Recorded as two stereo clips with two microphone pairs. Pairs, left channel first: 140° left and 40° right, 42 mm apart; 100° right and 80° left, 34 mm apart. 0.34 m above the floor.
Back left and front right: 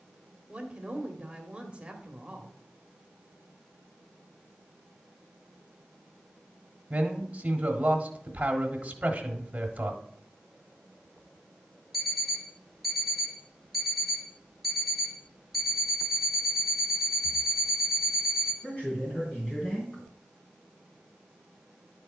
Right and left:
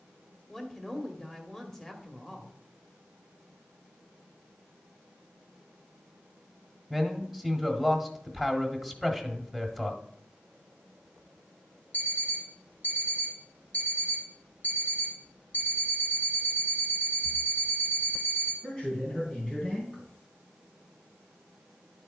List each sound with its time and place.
0.5 s a woman speaking: 30° right, 1.5 m
6.9 s a man speaking: straight ahead, 1.4 m
11.9 s an alarm clock: 135° right, 3 m
18.6 s a man speaking: 175° right, 3.5 m